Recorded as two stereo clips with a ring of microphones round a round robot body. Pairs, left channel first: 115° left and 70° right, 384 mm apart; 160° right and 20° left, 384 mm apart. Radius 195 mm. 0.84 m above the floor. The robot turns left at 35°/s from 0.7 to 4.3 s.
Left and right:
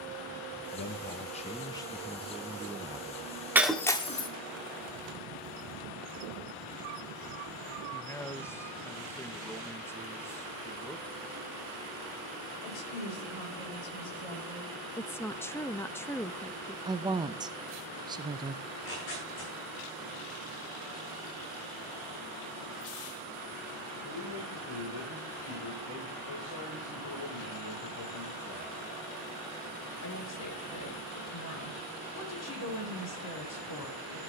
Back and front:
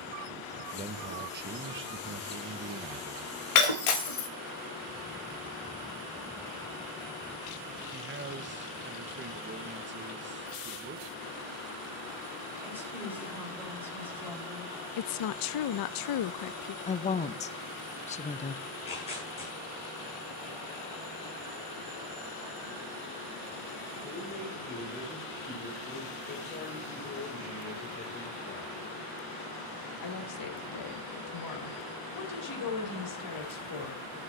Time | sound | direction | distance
0.7 | a man speaking | 80° left | 0.7 m
3.5 | breaking glass | 155° right | 1.1 m
7.9 | a man speaking | 35° left | 1.0 m
12.6 | a woman speaking | 105° left | 4.5 m
15.0 | a woman speaking | 165° right | 0.5 m
16.9 | a woman speaking | 125° right | 0.6 m
18.6 | tearing paper | 130° left | 10 m
24.0 | a man speaking | 140° left | 3.5 m
30.0 | a woman speaking | 165° left | 2.5 m
32.1 | a woman speaking | 165° left | 5 m